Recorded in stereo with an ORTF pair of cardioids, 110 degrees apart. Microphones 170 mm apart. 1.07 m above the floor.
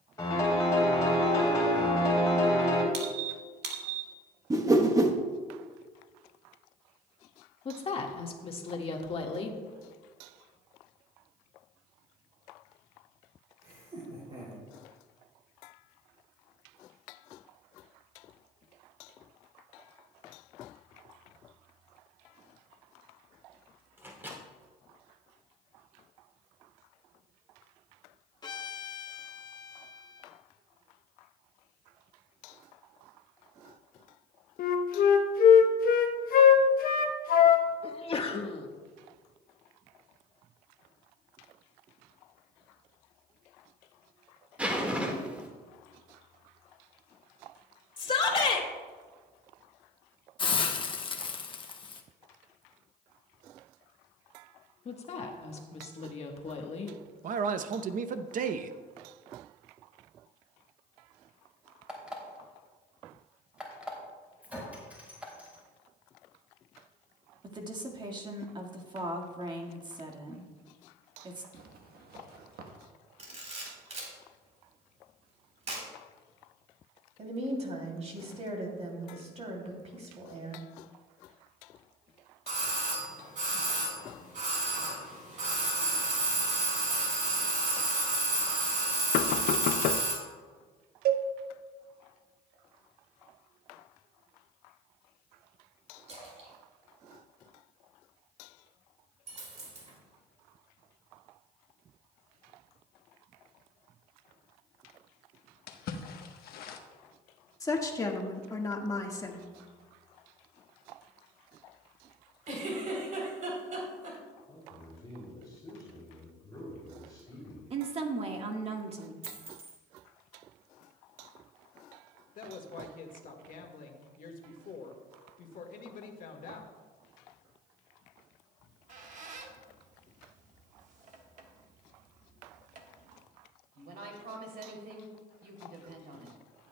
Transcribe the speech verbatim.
"What's that?" asked Miss Lydia politely. "What's that?" asked Miss Lydia politely. "Fire Eyes haunted me for days." With the dissipation of the fog, rain had set in. It's In the meantime, she stared at them with a stern but peaceful air. Such gentlemen are not my set. In some way unknown to me. That was why he had stopped gambling years before, before anybody found out. When I promise anything, you can depend on it.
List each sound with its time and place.
0.2 s a piano: 20° left, 3.5 m
2.9 s a squeak: 70° right, 2.5 m
4.5 s a whoosh: 20° right, 1.1 m
7.7 s a woman speaking: 35° left, 1.7 m
13.6 s laughter: 35° right, 3 m
24.0 s a microwave: 15° right, 3 m
28.4 s a violin: 25° left, 1.0 m
34.6 s a flute: 60° left, 0.9 m
37.8 s a sneeze: 35° left, 1.4 m
44.6 s a zipper: 10° right, 1.7 m
48.0 s a shout: 30° left, 3 m
50.4 s a hiss: 30° left, 1.1 m
54.9 s a woman speaking: 40° left, 1.2 m
57.2 s a man speaking: 50° right, 0.8 m
61.9 s an alarm clock: 5° right, 3 m
64.4 s a clink: 10° right, 4.5 m
67.4 s a woman speaking: 25° right, 1.8 m
71.5 s a zipper: 65° right, 1.2 m
73.2 s a camera shutter: 40° right, 4 m
77.2 s a woman speaking: 40° right, 2.5 m
82.5 s a doorbell: 50° right, 5 m
89.1 s knocking: 65° left, 0.5 m
91.0 s a cowbell: 65° right, 0.7 m
96.1 s a splash: 40° right, 5 m
99.3 s a dropped coin: 40° right, 2 m
105.7 s a splash: 70° left, 1.1 m
107.6 s a woman speaking: 20° left, 1.7 m
112.5 s a giggle: 50° right, 3.5 m
114.5 s a man speaking: 25° left, 3 m
117.7 s a woman speaking: 35° right, 1.5 m
119.2 s a dropped coin: 35° right, 4 m
122.3 s a woman speaking: 55° left, 1.7 m
128.6 s a squeak: 45° right, 1.4 m
133.8 s a woman speaking: 65° right, 3 m